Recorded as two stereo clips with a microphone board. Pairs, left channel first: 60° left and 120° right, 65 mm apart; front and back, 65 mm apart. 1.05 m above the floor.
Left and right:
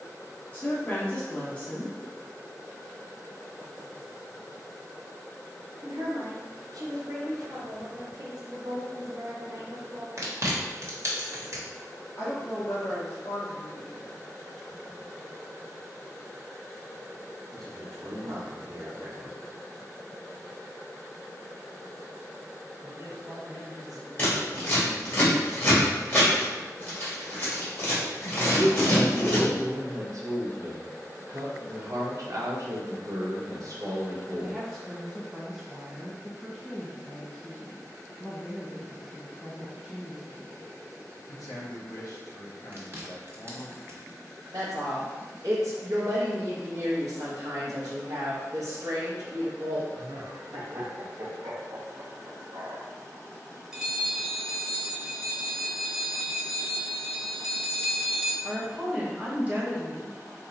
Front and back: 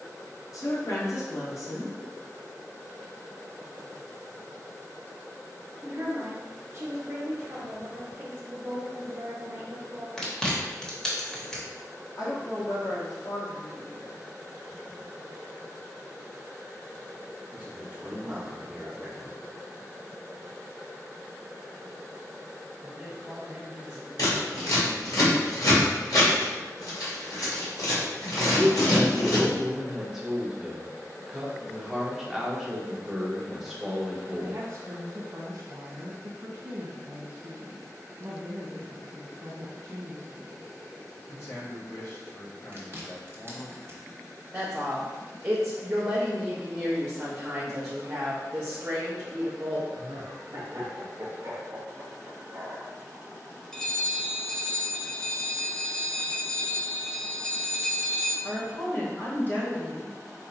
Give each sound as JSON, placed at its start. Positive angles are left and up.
{"t": 0.5, "sound": "a woman speaking", "azimuth_deg": -5, "distance_m": 1.3}
{"t": 5.8, "sound": "a woman speaking", "azimuth_deg": -130, "distance_m": 1.4}
{"t": 10.2, "sound": "chewing", "azimuth_deg": -80, "distance_m": 1.1}
{"t": 12.2, "sound": "a woman speaking", "azimuth_deg": 15, "distance_m": 1.6}
{"t": 17.5, "sound": "a man speaking", "azimuth_deg": -110, "distance_m": 1.4}
{"t": 22.8, "sound": "a man speaking", "azimuth_deg": -105, "distance_m": 1.3}
{"t": 24.2, "sound": "scissors", "azimuth_deg": 0, "distance_m": 1.9}
{"t": 28.4, "sound": "a man speaking", "azimuth_deg": -95, "distance_m": 1.0}
{"t": 34.4, "sound": "a woman speaking", "azimuth_deg": 150, "distance_m": 1.0}
{"t": 41.3, "sound": "a man speaking", "azimuth_deg": 40, "distance_m": 1.7}
{"t": 42.7, "sound": "chewing", "azimuth_deg": -145, "distance_m": 1.2}
{"t": 44.5, "sound": "a woman speaking", "azimuth_deg": -115, "distance_m": 1.0}
{"t": 49.9, "sound": "laughter", "azimuth_deg": -140, "distance_m": 1.4}
{"t": 53.7, "sound": "a bell", "azimuth_deg": -65, "distance_m": 0.7}
{"t": 58.4, "sound": "a woman speaking", "azimuth_deg": -55, "distance_m": 1.2}